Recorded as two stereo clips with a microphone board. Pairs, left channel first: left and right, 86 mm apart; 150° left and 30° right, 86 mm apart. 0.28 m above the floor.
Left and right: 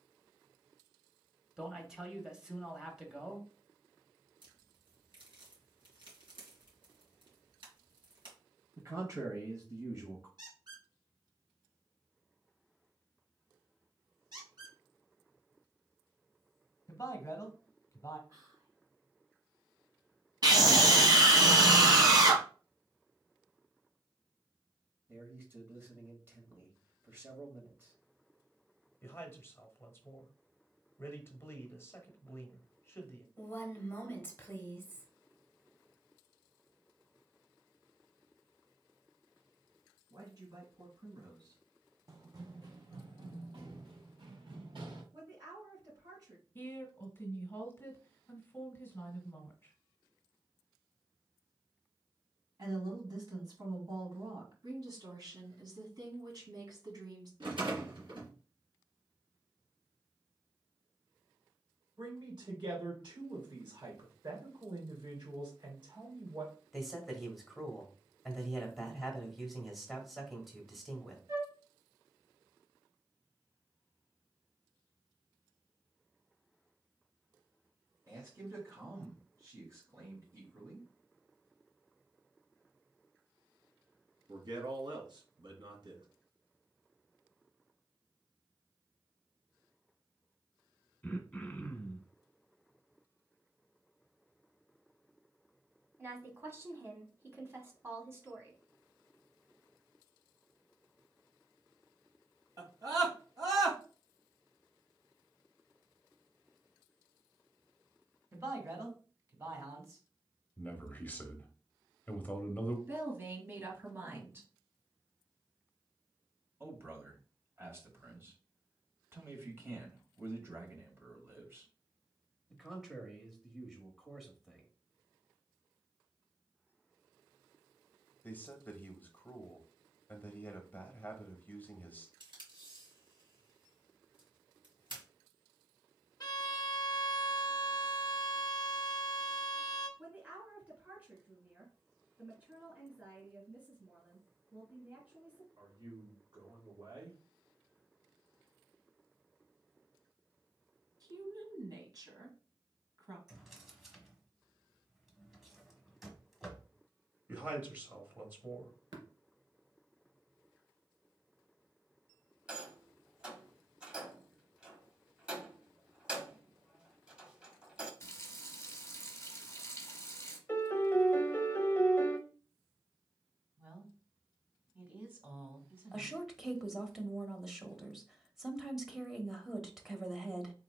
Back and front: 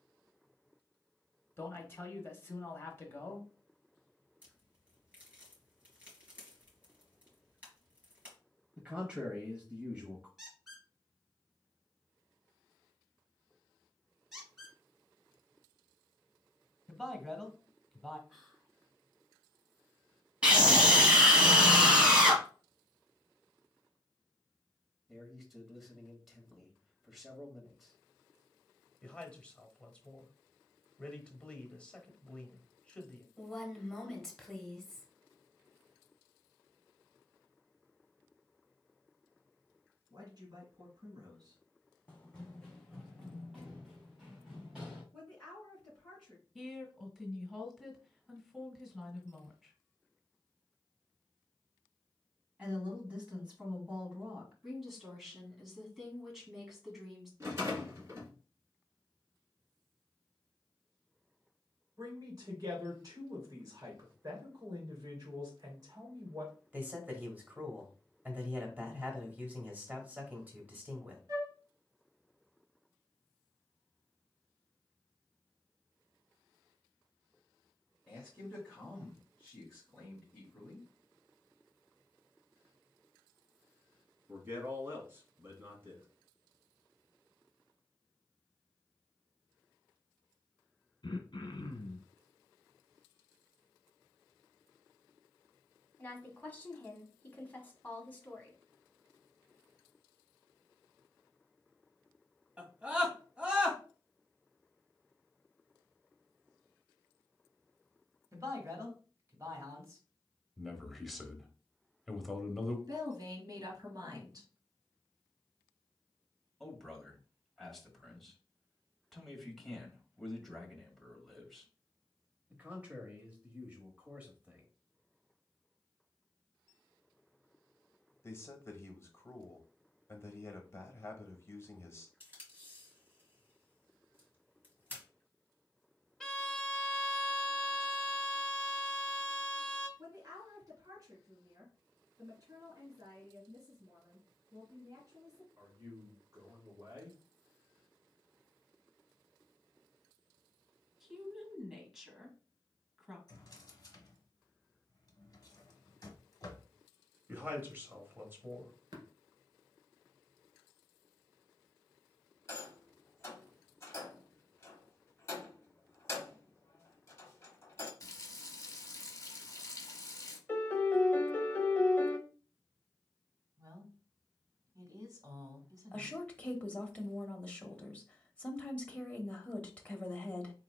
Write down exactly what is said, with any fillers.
Don't I tell you that soon I'll have to go? The contrary is the usual. Goodbye, Gretel. Goodbye. There he stood listening intently for several minutes. He hides herself once more, ready to bleed a second gleam, should the... One moment, please. Why did you bite poor Primrose? With the hour of departure. Here Ottigny halted and formed his line of march. At a little distance from a bald rock. Dream distortion is the thing which makes the dreams... Bring me together two of these hypothetical individuals and tell me what... They said that he was cruel, and that he had a bad habit of using his stout sucking tube to sting with. Ask him to come, she exclaimed eagerly. Forget all else, but not this. And as they questioned him, he confessed all his story. Ah! Ah! Ah! Goodbye, Gretel. Goodbye, Hans. Never, he said. And without another... Belvane made up her mind. Oh, brother, asked the prince. Tell me if you can, where the Dragon Emperor lives. The contrary is the usual course of things. They said that he was cruel, and that he had a bad habit of using his... When the hour of departure drew near, the maternal anxiety of Missus Morland will be naturally... Are you going away? Human nature. Crop. He hides herself once more. Well, it is all, isn't it? A short cape was often worn on the shoulders, sometimes carrying a hood to cover the head.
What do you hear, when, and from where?
1.6 s a man speaking: 165° right, 1.2 m
4.4 s a crack: 105° right, 3.5 m
8.8 s a man speaking: 100° right, 1.1 m
10.4 s a squeak: 120° right, 3 m
16.9 s a man speaking: 60° left, 1.2 m
18.3 s whispering: 115° right, 2 m
20.4 s a scream: 105° right, 1.8 m
25.1 s a man speaking: 115° right, 1.5 m
29.0 s a man speaking: 85° left, 1.0 m
33.4 s a woman speaking: 70° left, 1.4 m
40.1 s a man speaking: 55° right, 2.5 m
42.1 s running footsteps: 140° right, 1.2 m; by 45.0 s 110° right, 3 m
45.1 s a woman speaking: 120° right, 3 m
46.5 s a woman speaking: 55° left, 1.7 m
52.6 s a woman speaking: 100° right, 2.5 m
54.6 s a woman speaking: 115° right, 2.5 m
57.4 s a rattle: 85° right, 2.5 m
62.0 s a man speaking: 70° right, 3 m
66.7 s a man speaking: straight ahead, 1.4 m
71.3 s a flute: 60° right, 1.1 m
78.1 s a man speaking: 130° right, 2.5 m
84.3 s a man speaking: 90° right, 1.9 m
91.0 s throat clearing: 165° left, 1.2 m
96.0 s a woman speaking: 145° right, 1.7 m
102.6 s a scream: 105° right, 1.9 m
108.3 s a man speaking: 60° right, 1.8 m
110.6 s a man speaking: 60° left, 0.9 m
112.9 s a woman speaking: 40° right, 2.0 m
116.6 s a man speaking: 125° right, 1.5 m
122.5 s a man speaking: 10° right, 0.9 m
128.2 s a man speaking: 140° left, 1.0 m
132.2 s tape being pulled: 95° right, 3 m
136.2 s a violin: 70° left, 0.7 m
140.0 s a woman speaking: 30° right, 1.8 m
145.6 s a man speaking: 80° right, 2.5 m
151.0 s a woman speaking: 110° right, 1.6 m
153.3 s a drawer: straight behind, 1.3 m
157.3 s a man speaking: 55° right, 1.2 m
158.9 s tapping: 60° right, 2 m
162.5 s a rattle: 165° right, 1.0 m
168.0 s a running tap: 130° left, 1.0 m
170.5 s a piano: 115° left, 0.7 m
173.6 s a woman speaking: 40° right, 1.8 m
175.9 s a woman speaking: 170° right, 0.9 m